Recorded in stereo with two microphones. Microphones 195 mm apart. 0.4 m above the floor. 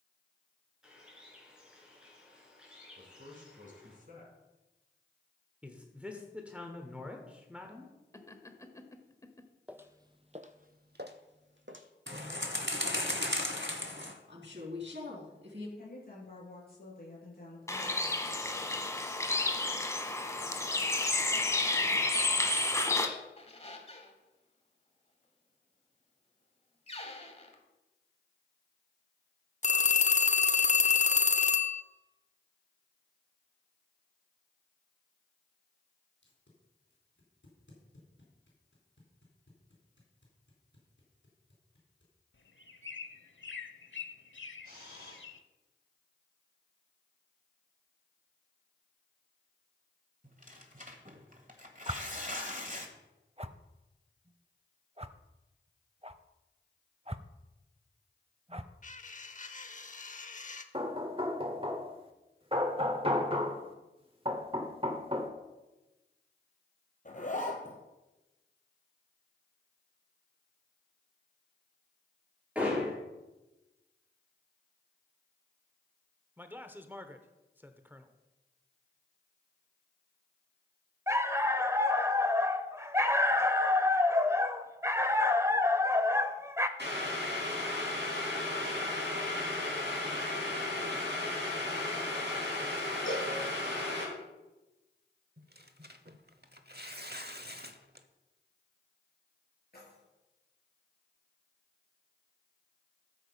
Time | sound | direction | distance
0.8 | a bird | 5° right (ahead or behind) | 4.5 m
3.0 | a man speaking | 45° right (ahead or behind) | 4.5 m
5.6 | a man speaking | 5° right (ahead or behind) | 1.1 m
8.1 | laughter | 15° left (ahead or behind) | 1.2 m
9.7 | footsteps | 5° right (ahead or behind) | 0.8 m
12.1 | a bird | 75° right (ahead or behind) | 1.6 m
14.3 | a woman speaking | 65° right (ahead or behind) | 3.5 m
15.8 | a woman speaking | 50° left (ahead or behind) | 7 m
17.7 | a bird | 15° left (ahead or behind) | 1.2 m
23.4 | a squeak | 30° left (ahead or behind) | 1.5 m
29.6 | a phone ringing | 35° left (ahead or behind) | 0.6 m
36.2 | tape being pulled | 75° left (ahead or behind) | 4 m
42.3 | a bird | 75° left (ahead or behind) | 0.8 m
44.6 | a camera shutter | 45° right (ahead or behind) | 6 m
50.2 | tearing paper | 40° right (ahead or behind) | 1.5 m
51.9 | a whoosh | 30° right (ahead or behind) | 0.5 m
58.8 | cutlery clinking | 40° left (ahead or behind) | 0.8 m
60.7 | knocking | 30° right (ahead or behind) | 1.1 m
67.0 | a zipper | 40° left (ahead or behind) | 2 m
72.5 | hammering | 5° right (ahead or behind) | 5 m
76.4 | a man speaking | 10° right (ahead or behind) | 0.8 m
81.1 | a dog barking | 15° right (ahead or behind) | 0.6 m
86.8 | boiling | 65° right (ahead or behind) | 3 m
93.1 | a cowbell | 85° left | 4.5 m
95.4 | tearing paper | 55° right (ahead or behind) | 0.8 m
99.7 | keys jangling | 50° left (ahead or behind) | 5 m